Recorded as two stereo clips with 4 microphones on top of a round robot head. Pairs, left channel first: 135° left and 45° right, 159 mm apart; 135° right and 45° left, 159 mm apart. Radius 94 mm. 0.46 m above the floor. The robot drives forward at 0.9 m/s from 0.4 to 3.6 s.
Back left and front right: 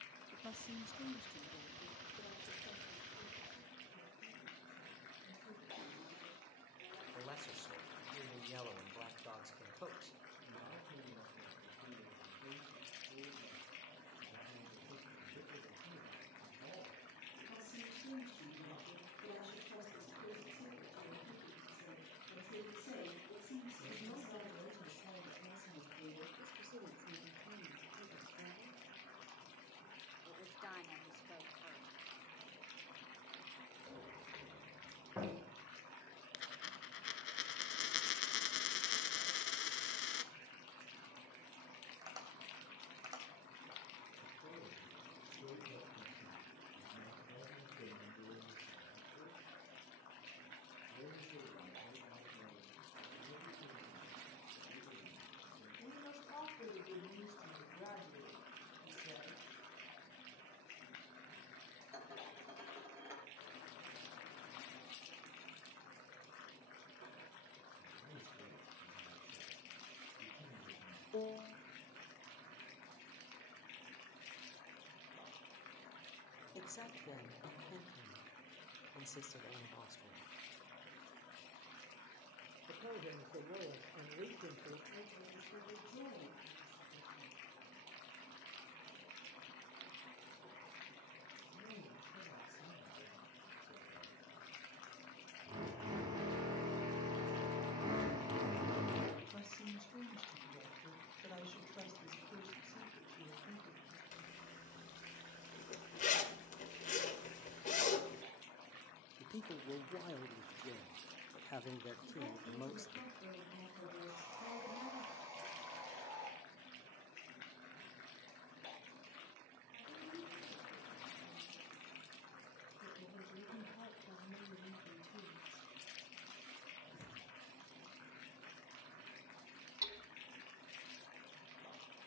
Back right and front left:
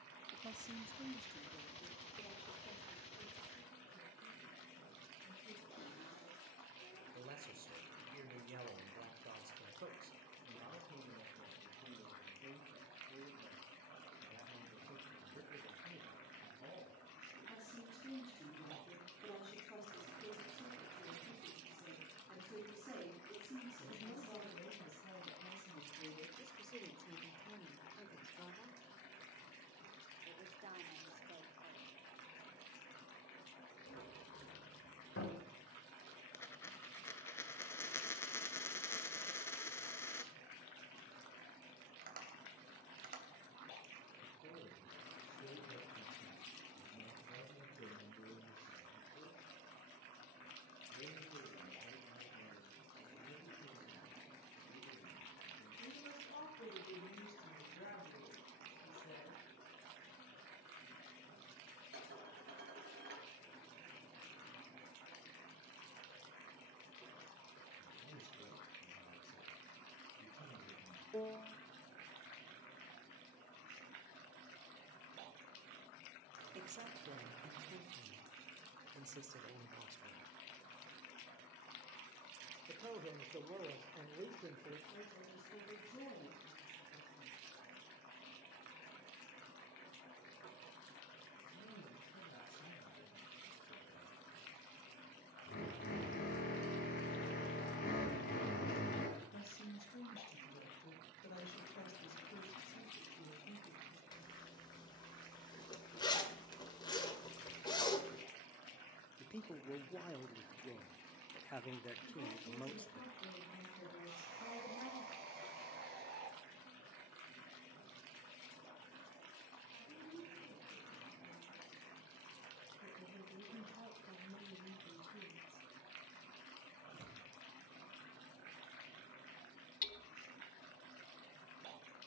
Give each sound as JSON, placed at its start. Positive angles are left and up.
{"t": 0.3, "sound": "a woman speaking", "azimuth_deg": 45, "distance_m": 1.0}
{"t": 5.7, "sound": "a cupboard door", "azimuth_deg": 170, "distance_m": 9.0}
{"t": 7.1, "sound": "a man speaking", "azimuth_deg": 45, "distance_m": 2.0}
{"t": 10.4, "sound": "a man speaking", "azimuth_deg": -10, "distance_m": 5.5}
{"t": 17.4, "sound": "a woman speaking", "azimuth_deg": 135, "distance_m": 4.5}
{"t": 23.9, "sound": "a woman speaking", "azimuth_deg": -155, "distance_m": 5.0}
{"t": 26.4, "sound": "a woman speaking", "azimuth_deg": -50, "distance_m": 1.8}
{"t": 30.2, "sound": "a woman speaking", "azimuth_deg": 45, "distance_m": 1.2}
{"t": 33.9, "sound": "a sliding door", "azimuth_deg": -125, "distance_m": 7.5}
{"t": 36.3, "sound": "a dropped coin", "azimuth_deg": 150, "distance_m": 0.6}
{"t": 42.0, "sound": "tapping", "azimuth_deg": 20, "distance_m": 3.0}
{"t": 44.2, "sound": "a man speaking", "azimuth_deg": 175, "distance_m": 6.0}
{"t": 50.9, "sound": "a man speaking", "azimuth_deg": -175, "distance_m": 9.5}
{"t": 55.8, "sound": "a woman speaking", "azimuth_deg": -155, "distance_m": 3.0}
{"t": 61.9, "sound": "dishes clattering", "azimuth_deg": 30, "distance_m": 6.0}
{"t": 67.8, "sound": "a man speaking", "azimuth_deg": -120, "distance_m": 5.5}
{"t": 71.1, "sound": "a piano", "azimuth_deg": 155, "distance_m": 0.7}
{"t": 76.5, "sound": "a woman speaking", "azimuth_deg": 70, "distance_m": 1.3}
{"t": 82.7, "sound": "a man speaking", "azimuth_deg": -20, "distance_m": 1.3}
{"t": 84.9, "sound": "a woman speaking", "azimuth_deg": 155, "distance_m": 4.5}
{"t": 91.4, "sound": "a man speaking", "azimuth_deg": -170, "distance_m": 6.0}
{"t": 95.5, "sound": "a drill", "azimuth_deg": -110, "distance_m": 4.0}
{"t": 99.2, "sound": "a woman speaking", "azimuth_deg": -140, "distance_m": 3.0}
{"t": 104.1, "sound": "a zipper", "azimuth_deg": 165, "distance_m": 2.0}
{"t": 109.2, "sound": "a man speaking", "azimuth_deg": 160, "distance_m": 0.7}
{"t": 112.0, "sound": "a woman speaking", "azimuth_deg": -175, "distance_m": 7.5}
{"t": 114.1, "sound": "sawing", "azimuth_deg": 30, "distance_m": 5.5}
{"t": 119.7, "sound": "a woman speaking", "azimuth_deg": -90, "distance_m": 5.0}
{"t": 122.8, "sound": "a woman speaking", "azimuth_deg": 100, "distance_m": 2.5}
{"t": 126.9, "sound": "tearing paper", "azimuth_deg": 65, "distance_m": 4.0}
{"t": 129.8, "sound": "hammering", "azimuth_deg": -110, "distance_m": 1.3}